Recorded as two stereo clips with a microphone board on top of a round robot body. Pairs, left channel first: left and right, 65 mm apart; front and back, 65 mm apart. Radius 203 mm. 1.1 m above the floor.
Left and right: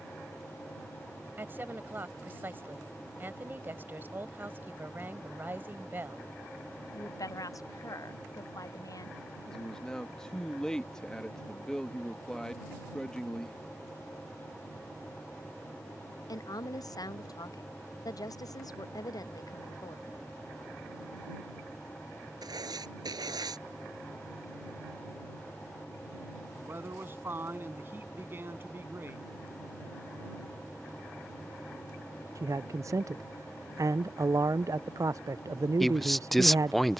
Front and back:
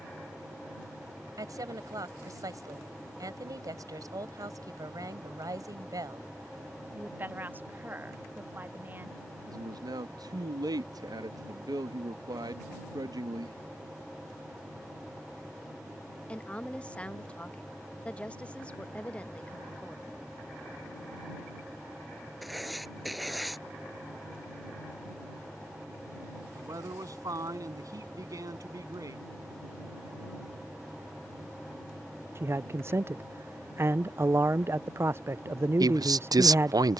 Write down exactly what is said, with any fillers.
At seven o'clock precisely, Anthony Dexter's old housekeeper rang the rising bell. "You'd better ask her," replied the man. As it was now too late to add it to the bill, he replied, grudgingly. An ominous sound of talking. The justices were evidently coming forth. The weather was fine and the heat began to be great. She had consented, and, alarmed at the prospect of the new duties, he was disappointed.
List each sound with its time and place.
1.4 s a woman speaking: 150° right
6.9 s a woman speaking: 120° left
9.4 s a man speaking: 170° left
16.3 s a woman speaking: 70° left
22.4 s writing: 90° right
26.5 s a man speaking: 150° right
32.4 s a man speaking: 130° right
35.8 s a man speaking: 175° left